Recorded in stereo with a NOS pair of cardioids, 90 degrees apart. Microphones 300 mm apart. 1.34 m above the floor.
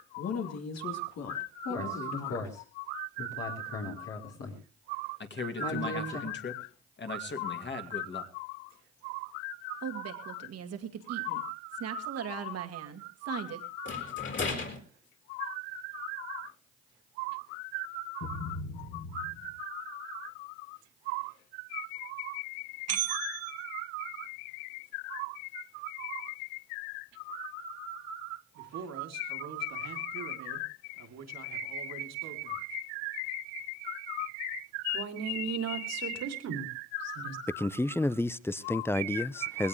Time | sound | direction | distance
0.2 | a woman speaking | 60° left | 3 m
1.6 | a man speaking | 60° left | 4 m
5.2 | a man speaking | 40° left | 2.5 m
9.8 | a woman speaking | 60° right | 2 m
13.8 | a rattle | 40° left | 5 m
18.2 | a thud | 70° left | 7.5 m
22.9 | a bell | 60° right | 1.2 m
28.6 | a man speaking | 65° right | 3 m
34.9 | a woman speaking | 65° right | 3 m
37.5 | a man speaking | 10° left | 0.6 m